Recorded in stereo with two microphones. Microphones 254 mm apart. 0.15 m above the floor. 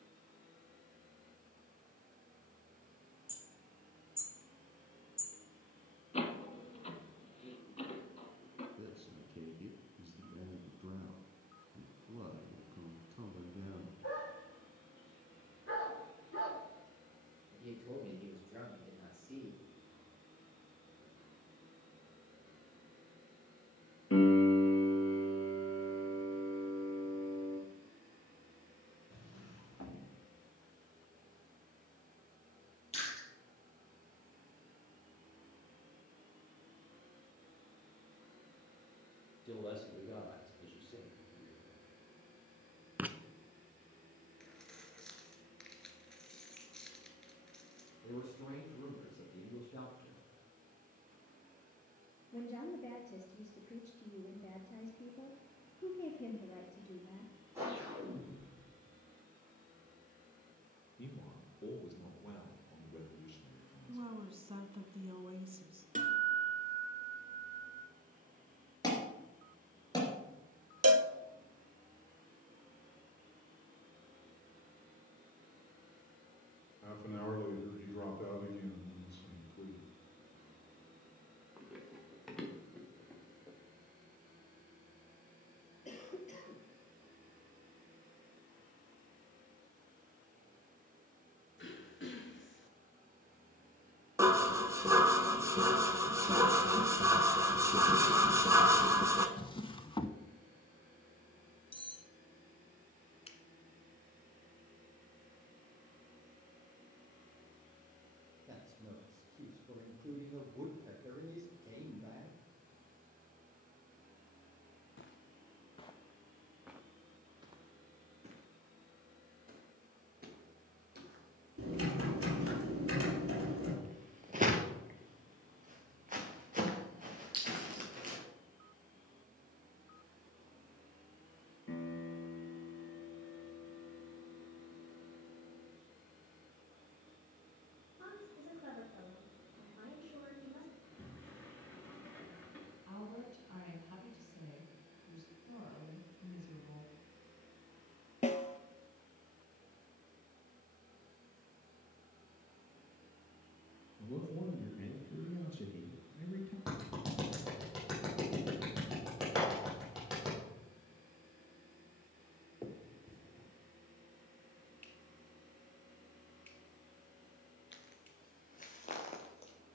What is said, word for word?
This, I take it, is the end of the drought, and the flood will come tumbling down. If you had told me that he was drunk and did not see. Still less of the gods as you sing into your phone. There were strange rumors of the English doctrine. When John the Baptist used to preach to you and baptize people, who gave him the right to do that? Meanwhile, all was not well on the revolutionary front. Two hours south of the oasis. Half an hour later, he dropped out again when the scene cleared. That's no excuse for including a woodpecker in his game bag. Is a clever fellow, and I am sure he must... Albert, I am happy to say, was thoroughly miserable. What wonder and curiosity every time...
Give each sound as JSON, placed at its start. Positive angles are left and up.
{"t": 3.3, "sound": "hammering", "side_deg": -10, "distance_m": 4.5}
{"t": 6.1, "sound": "a door slam", "side_deg": 25, "distance_m": 1.3}
{"t": 8.8, "sound": "a man speaking", "side_deg": -25, "distance_m": 1.2}
{"t": 14.0, "sound": "a dog barking", "side_deg": 55, "distance_m": 4.0}
{"t": 17.5, "sound": "a man speaking", "side_deg": -5, "distance_m": 4.0}
{"t": 24.1, "sound": "a piano", "side_deg": 60, "distance_m": 2.5}
{"t": 29.1, "sound": "a drawer", "side_deg": 75, "distance_m": 4.0}
{"t": 32.9, "sound": "chewing", "side_deg": 25, "distance_m": 5.0}
{"t": 39.5, "sound": "a man speaking", "side_deg": 20, "distance_m": 4.5}
{"t": 43.0, "sound": "writing", "side_deg": -5, "distance_m": 0.6}
{"t": 44.4, "sound": "keys jangling", "side_deg": 5, "distance_m": 1.6}
{"t": 48.0, "sound": "a man speaking", "side_deg": 40, "distance_m": 4.0}
{"t": 52.3, "sound": "a woman speaking", "side_deg": 25, "distance_m": 3.0}
{"t": 57.5, "sound": "a whoosh", "side_deg": -10, "distance_m": 7.0}
{"t": 61.0, "sound": "a man speaking", "side_deg": 45, "distance_m": 2.5}
{"t": 63.9, "sound": "a woman speaking", "side_deg": -20, "distance_m": 1.1}
{"t": 66.0, "sound": "a guitar", "side_deg": -30, "distance_m": 1.3}
{"t": 68.8, "sound": "an alarm", "side_deg": 15, "distance_m": 3.5}
{"t": 70.8, "sound": "a cowbell", "side_deg": -75, "distance_m": 0.7}
{"t": 76.8, "sound": "a man speaking", "side_deg": 40, "distance_m": 3.0}
{"t": 81.6, "sound": "running footsteps", "side_deg": -5, "distance_m": 3.5}
{"t": 85.8, "sound": "a cough", "side_deg": 30, "distance_m": 3.0}
{"t": 91.6, "sound": "throat clearing", "side_deg": 50, "distance_m": 0.9}
{"t": 94.2, "sound": "dishes clattering", "side_deg": -10, "distance_m": 0.9}
{"t": 99.4, "sound": "a drawer", "side_deg": 20, "distance_m": 0.6}
{"t": 101.7, "sound": "cutlery clinking", "side_deg": 20, "distance_m": 0.6}
{"t": 103.3, "sound": "a finger snap", "side_deg": 25, "distance_m": 1.4}
{"t": 108.5, "sound": "a man speaking", "side_deg": -15, "distance_m": 3.5}
{"t": 115.0, "sound": "footsteps", "side_deg": 50, "distance_m": 1.0}
{"t": 121.6, "sound": "typing on a keyboard", "side_deg": -60, "distance_m": 3.5}
{"t": 123.8, "sound": "footsteps", "side_deg": -30, "distance_m": 1.5}
{"t": 127.3, "sound": "a clink", "side_deg": -20, "distance_m": 5.5}
{"t": 131.7, "sound": "a piano", "side_deg": 55, "distance_m": 1.7}
{"t": 138.0, "sound": "a woman speaking", "side_deg": -30, "distance_m": 4.5}
{"t": 140.8, "sound": "a sliding door", "side_deg": 10, "distance_m": 2.0}
{"t": 142.8, "sound": "a woman speaking", "side_deg": 60, "distance_m": 5.0}
{"t": 148.2, "sound": "a snare drum", "side_deg": 25, "distance_m": 0.6}
{"t": 154.0, "sound": "a man speaking", "side_deg": 15, "distance_m": 3.0}
{"t": 156.7, "sound": "a clap", "side_deg": 0, "distance_m": 5.5}
{"t": 159.3, "sound": "a gunshot", "side_deg": 10, "distance_m": 0.5}
{"t": 162.6, "sound": "a finger snap", "side_deg": 5, "distance_m": 2.0}
{"t": 167.7, "sound": "footsteps", "side_deg": 45, "distance_m": 1.9}